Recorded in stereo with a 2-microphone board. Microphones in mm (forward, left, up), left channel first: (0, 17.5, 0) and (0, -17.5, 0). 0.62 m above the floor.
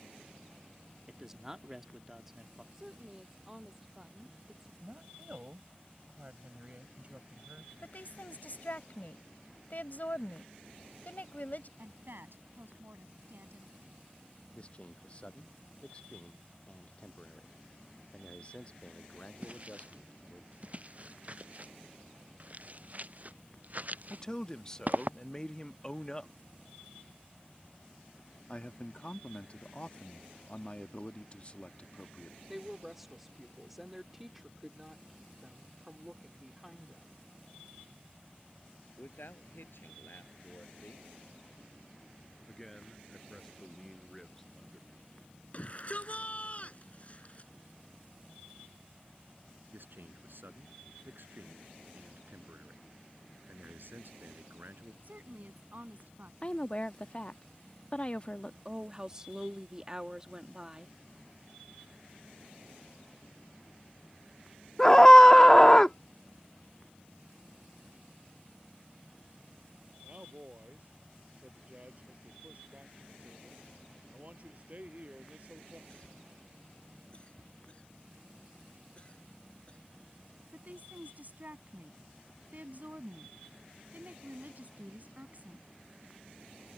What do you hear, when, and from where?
1.1 s a man speaking: 15° right (ahead or behind)
2.7 s a woman speaking: 10° right (ahead or behind)
4.8 s a woman speaking: 40° right (ahead or behind)
7.8 s a woman speaking: 55° left (ahead or behind)
11.8 s a woman speaking: 75° right (ahead or behind)
14.6 s a man speaking: 35° left (ahead or behind)
19.4 s footsteps: 35° right (ahead or behind); by 25.1 s 50° right (ahead or behind)
24.1 s a man speaking: 20° left (ahead or behind)
28.5 s a man speaking: 35° left (ahead or behind)
32.5 s a woman speaking: 5° right (ahead or behind)
39.0 s a man speaking: 75° left (ahead or behind)
42.5 s a man speaking: 10° left (ahead or behind)
45.5 s a shout: 40° left (ahead or behind)
49.7 s a man speaking: 70° right (ahead or behind)
55.0 s a woman speaking: 55° right (ahead or behind)
56.4 s a woman speaking: 30° left (ahead or behind)
58.6 s a woman speaking: 20° right (ahead or behind)
64.8 s a scream: 20° left (ahead or behind)
70.0 s a man speaking: 40° right (ahead or behind)
75.9 s a cough: 30° left (ahead or behind)
80.5 s a woman speaking: 50° right (ahead or behind)